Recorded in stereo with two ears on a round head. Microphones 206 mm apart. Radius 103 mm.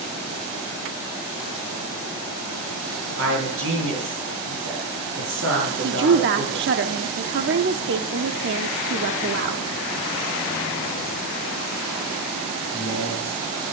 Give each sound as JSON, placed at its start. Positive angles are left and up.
{"t": 3.2, "sound": "a man speaking", "side_deg": -60, "distance_m": 7.5}
{"t": 5.8, "sound": "a woman speaking", "side_deg": -50, "distance_m": 0.9}
{"t": 12.7, "sound": "a man speaking", "side_deg": -25, "distance_m": 4.5}